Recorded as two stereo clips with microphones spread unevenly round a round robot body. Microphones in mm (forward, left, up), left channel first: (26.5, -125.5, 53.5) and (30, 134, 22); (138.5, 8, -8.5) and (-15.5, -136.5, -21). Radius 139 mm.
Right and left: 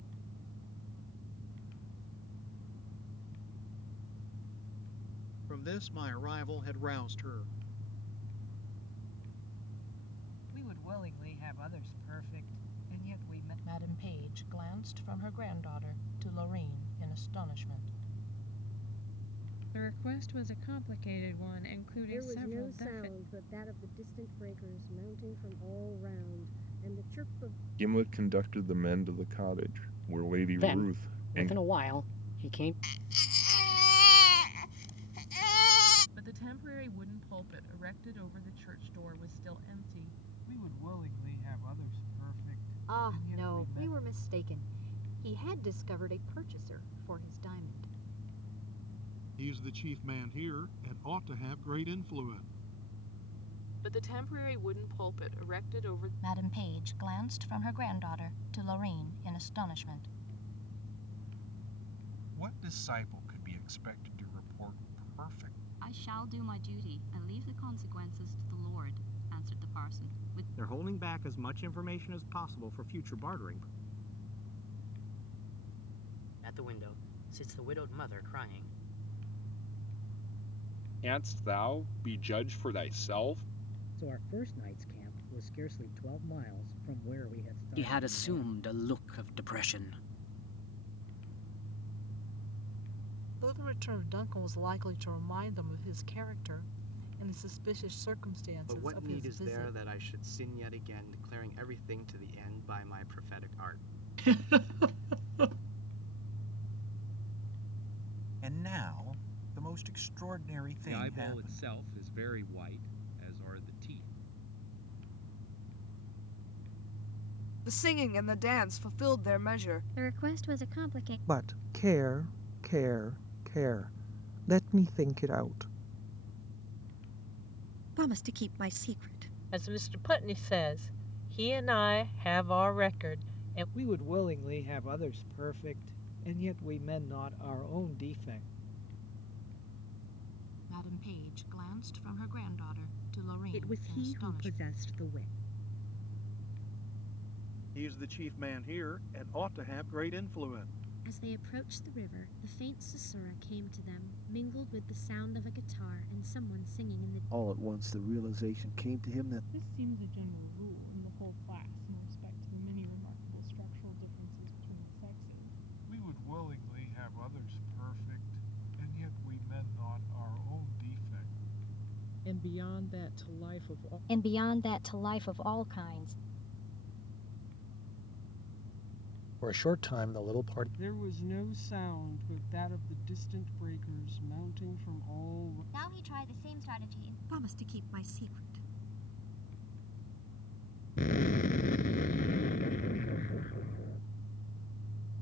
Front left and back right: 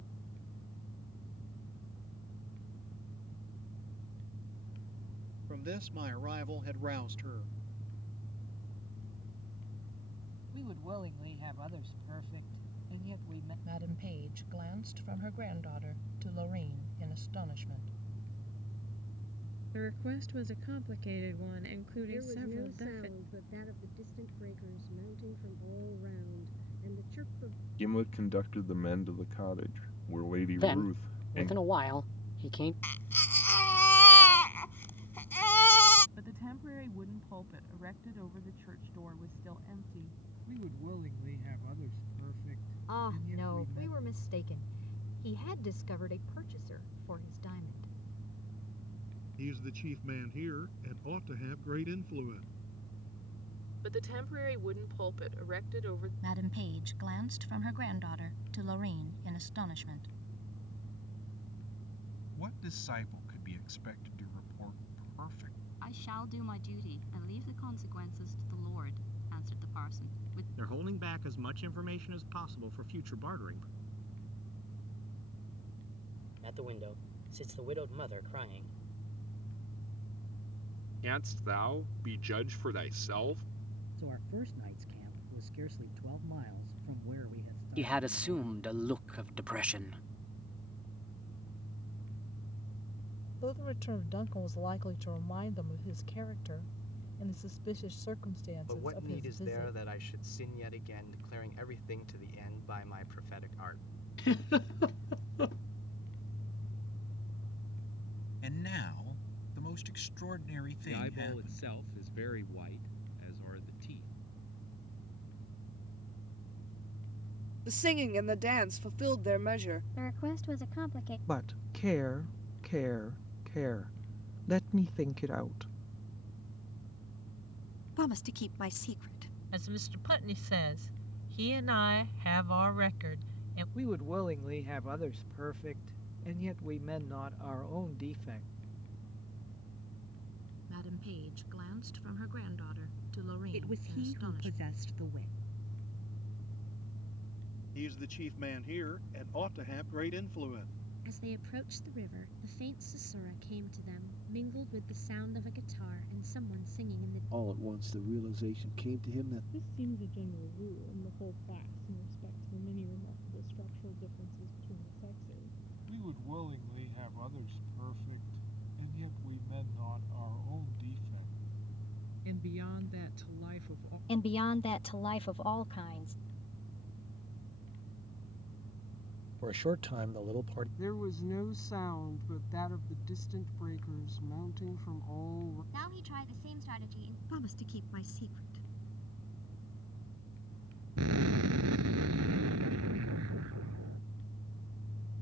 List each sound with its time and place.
5.5 s a man speaking: 120° right
10.5 s a man speaking: 70° right
13.7 s a woman speaking: 90° right
19.7 s a woman speaking: 110° right
22.1 s a woman speaking: 170° left
27.8 s a man speaking: 95° left
30.6 s a man speaking: 25° right
32.8 s a baby crying: 35° right
36.2 s a woman speaking: 140° left
40.5 s a man speaking: 90° right
42.9 s a woman speaking: 70° left
49.4 s a man speaking: 160° left
53.8 s a woman speaking: 120° right
56.2 s a woman speaking: 115° right
62.4 s a man speaking: 75° left
65.8 s a woman speaking: 55° left
70.6 s a man speaking: 170° right
76.4 s a man speaking: 80° right
81.0 s a man speaking: 160° right
84.0 s a man speaking: 150° right
87.8 s a man speaking: 55° right
93.4 s a woman speaking: 115° left
98.7 s a man speaking: 65° left
104.2 s a giggle: 90° left
108.4 s a man speaking: 10° left
110.8 s a man speaking: 65° left
117.7 s a woman speaking: 90° right
120.0 s a woman speaking: 125° left
121.3 s a woman speaking: 140° left
128.0 s a woman speaking: 50° left
129.5 s a woman speaking: 175° right
133.8 s a man speaking: 70° right
140.7 s a woman speaking: 125° right
143.5 s a woman speaking: 140° right
147.8 s a man speaking: 5° right
151.1 s a woman speaking: 135° right
157.3 s a man speaking: 160° left
159.5 s a woman speaking: 110° left
165.9 s a man speaking: 75° right
172.2 s a woman speaking: 165° right
174.1 s a woman speaking: 15° right
179.4 s a man speaking: 160° right
180.8 s a woman speaking: 30° right
185.7 s a woman speaking: 125° right
187.3 s a woman speaking: 70° left
191.0 s an explosion: 150° right